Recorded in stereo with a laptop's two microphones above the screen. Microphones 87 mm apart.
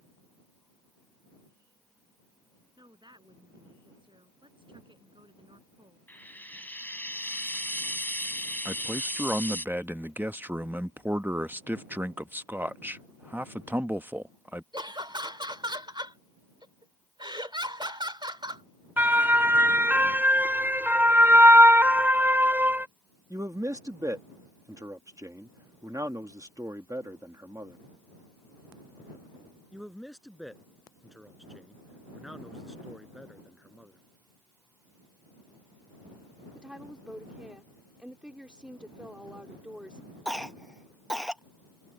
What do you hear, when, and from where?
2.8 s a woman speaking: 60° right (ahead or behind); by 6.0 s 85° right
6.1 s frying: 20° left (ahead or behind)
8.7 s a man speaking: 20° right (ahead or behind)
14.7 s laughter: 60° right (ahead or behind)
19.0 s a siren: 20° right (ahead or behind)
23.3 s a man speaking: 40° right (ahead or behind)
29.7 s a man speaking: 5° right (ahead or behind)
36.5 s a woman speaking: 10° right (ahead or behind)
40.2 s a cough: 5° right (ahead or behind)